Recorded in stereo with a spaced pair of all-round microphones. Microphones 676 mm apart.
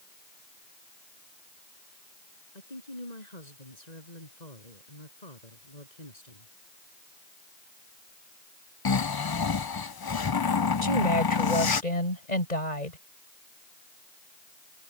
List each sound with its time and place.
2.5 s a woman speaking: 85° left
8.8 s snoring: 35° left (ahead or behind)
10.8 s a woman speaking: 85° left